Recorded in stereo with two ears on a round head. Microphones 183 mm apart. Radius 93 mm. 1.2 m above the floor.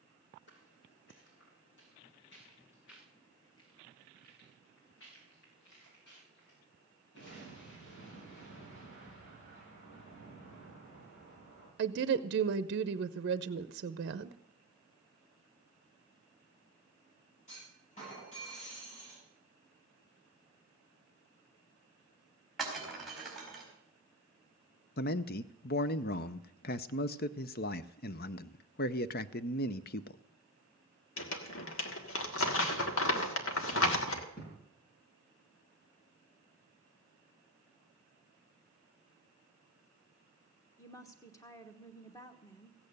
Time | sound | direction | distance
0.5 | footsteps | 60° left (ahead or behind) | 3 m
7.1 | an explosion | 60° left (ahead or behind) | 9.5 m
11.8 | a woman speaking | 55° right (ahead or behind) | 0.6 m
17.5 | a clunk | 40° left (ahead or behind) | 10 m
22.6 | breaking glass | centre (ahead or behind) | 4.5 m
25.0 | a man speaking | 45° left (ahead or behind) | 0.5 m
31.2 | crumpling | 75° left (ahead or behind) | 1.6 m
34.4 | a thud | 50° left (ahead or behind) | 4 m
40.8 | a woman speaking | 15° left (ahead or behind) | 1.2 m